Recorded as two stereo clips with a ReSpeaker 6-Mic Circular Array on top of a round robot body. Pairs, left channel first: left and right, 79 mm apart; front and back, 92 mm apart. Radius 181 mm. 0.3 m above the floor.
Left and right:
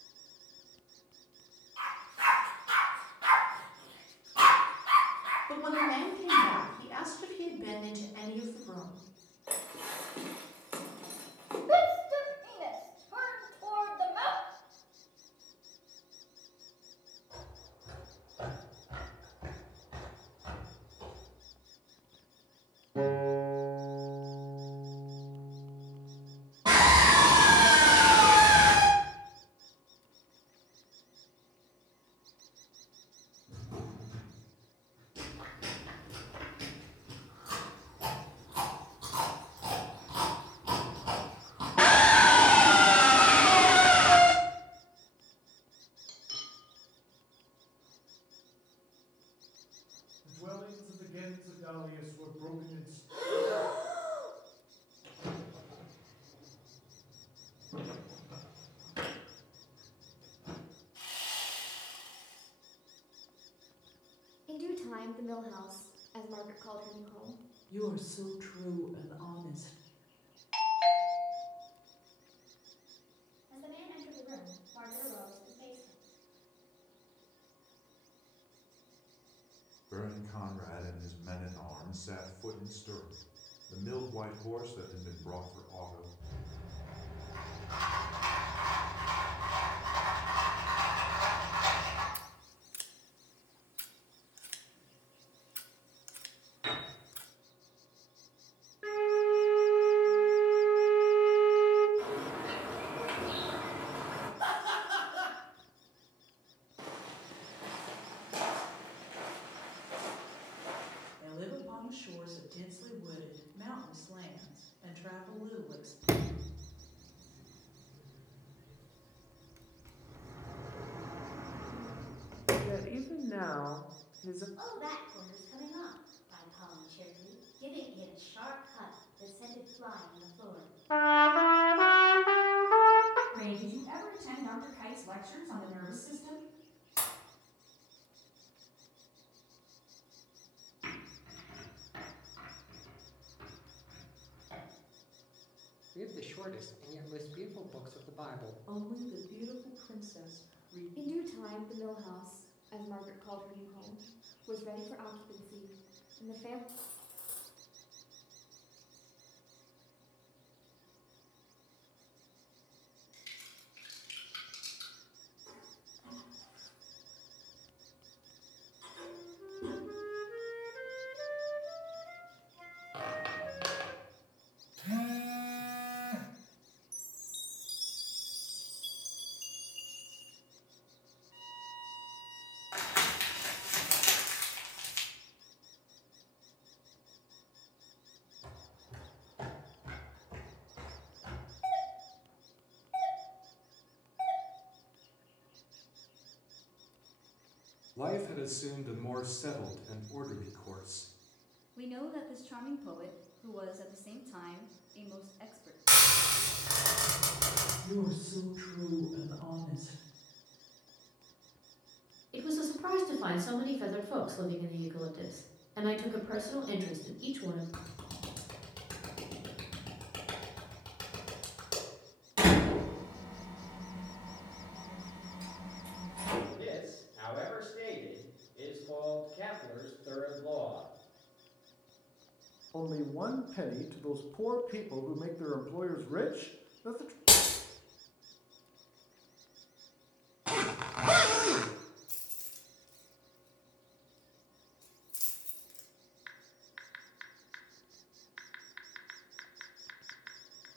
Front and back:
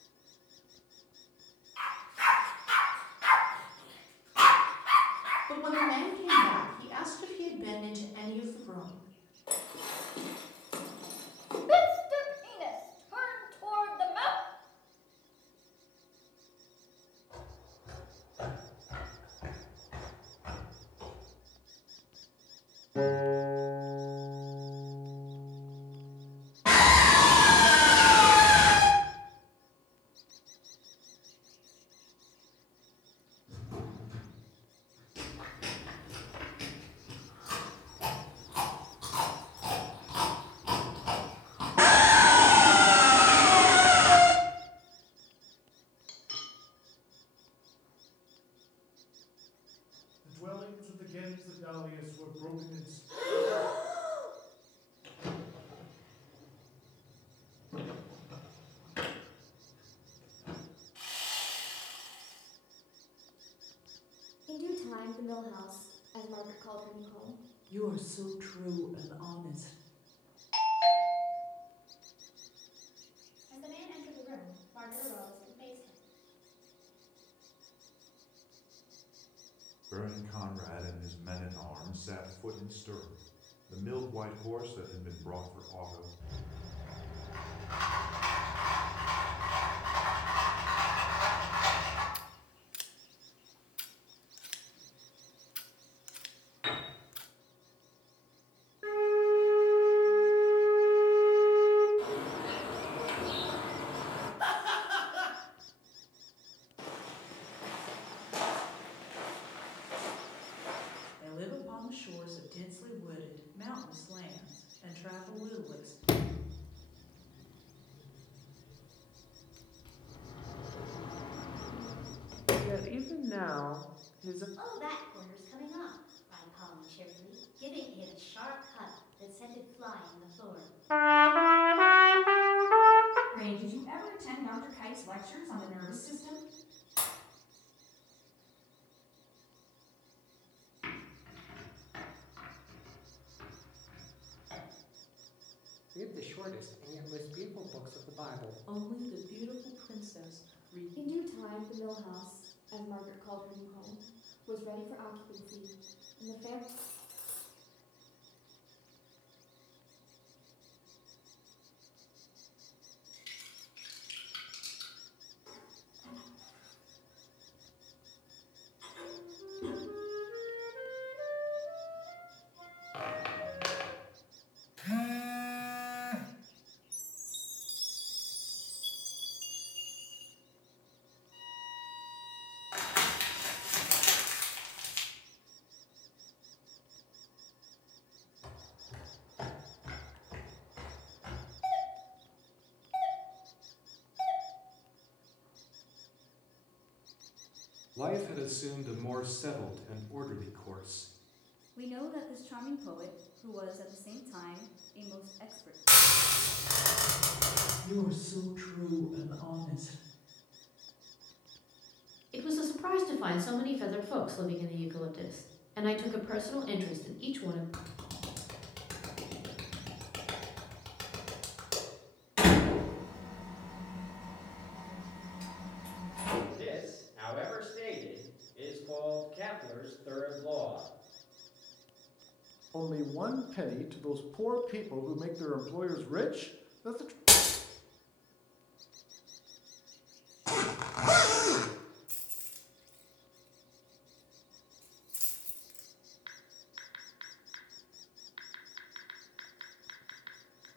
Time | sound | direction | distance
1.8 | a dog barking | 90° right | 3 m
5.5 | a woman speaking | 50° left | 2.5 m
9.5 | dishes clattering | 25° right | 1.8 m
11.7 | a shout | 90° right | 1.1 m
17.3 | footsteps | 55° right | 2 m
22.9 | a guitar | 85° right | 4 m
26.6 | a scream | 80° right | 3 m
33.5 | a drawer | 120° right | 2.5 m
35.1 | chewing | 95° right | 3 m
41.8 | a scream | 150° left | 1.2 m
46.1 | cutlery clinking | 70° right | 1.0 m
50.2 | a man speaking | 85° right | 2.5 m
53.1 | breathing | 105° right | 4 m
55.0 | a drawer | 70° right | 3.5 m
61.0 | sawing | 85° left | 2.5 m
64.5 | a woman speaking | 20° left | 1.6 m
67.7 | a woman speaking | 125° left | 1.5 m
70.5 | a doorbell | 15° right | 2.5 m
73.5 | a woman speaking | 75° right | 4 m
74.9 | a dropped coin | 85° right | 3 m
79.9 | a man speaking | 120° left | 1.5 m
86.2 | a rattle | 105° right | 3 m
92.1 | scissors | 110° right | 0.7 m
96.6 | a piano | 110° right | 2.5 m
98.8 | a flute | 165° right | 1.0 m
102.0 | a bird | 25° right | 1.5 m
104.4 | laughter | 100° right | 3 m
106.8 | footsteps | 45° right | 0.7 m
111.2 | a woman speaking | 65° right | 2.5 m
116.0 | a sliding door | 35° right | 0.5 m
122.6 | a woman speaking | 65° left | 1.1 m
124.6 | a woman speaking | 85° right | 3.5 m
130.9 | a trumpet | 115° left | 0.7 m
133.3 | a woman speaking | 65° right | 3 m
137.0 | a pop | 40° left | 2.0 m
140.8 | typing on a keyboard | 95° right | 3 m
145.9 | a man speaking | 155° left | 1.5 m
148.7 | a woman speaking | 95° right | 1.7 m
151.0 | a woman speaking | 20° left | 1.2 m
156.7 | cutlery clinking | 85° left | 1.7 m
163.1 | a crack | 45° left | 2.0 m
165.5 | a toilet flushing | 75° right | 3.5 m
169.0 | a flute | 175° right | 0.9 m
172.9 | a squeak | 80° right | 1.2 m
174.8 | a phone buzzing | 85° right | 0.5 m
176.9 | a chime | 175° right | 1.0 m
181.3 | a violin | 35° right | 1.2 m
182.7 | crumpling | 50° left | 1.9 m
188.4 | footsteps | 90° right | 0.8 m
191.6 | a doorbell | 80° left | 1.5 m
198.0 | a man speaking | 120° left | 1.5 m
201.8 | a woman speaking | 160° right | 1.3 m
205.9 | frying | 120° right | 1.6 m
207.8 | a woman speaking | 70° right | 3.5 m
212.3 | a woman speaking | 75° right | 2.0 m
217.7 | a clap | 95° left | 2.5 m
222.4 | a door slam | 80° right | 3 m
226.6 | a man speaking | 85° left | 2 m
232.7 | a man speaking | 85° left | 1.0 m
237.3 | breaking glass | 90° left | 0.8 m
240.5 | a zipper | 25° right | 0.9 m
242.1 | keys jangling | 115° left | 1.2 m
246.3 | typing on a keyboard | 165° right | 0.6 m